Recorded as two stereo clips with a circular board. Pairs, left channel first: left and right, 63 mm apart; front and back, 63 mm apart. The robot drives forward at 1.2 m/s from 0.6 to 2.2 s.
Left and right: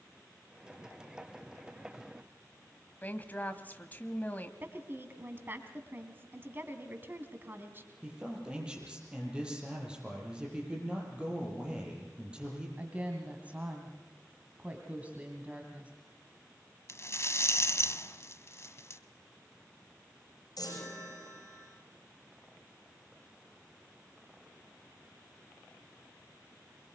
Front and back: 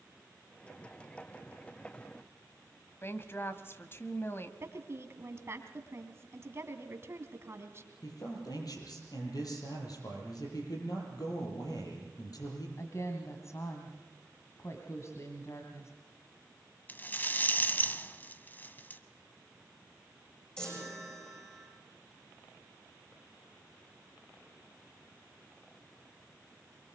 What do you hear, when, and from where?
3.0 s a woman speaking: 35° left, 1.6 m
4.6 s a woman speaking: 140° right, 2 m
8.0 s a man speaking: 15° right, 6.5 m
12.8 s a woman speaking: 25° right, 2 m
16.9 s a rattle: 55° left, 0.9 m
20.6 s a chime: 75° left, 7 m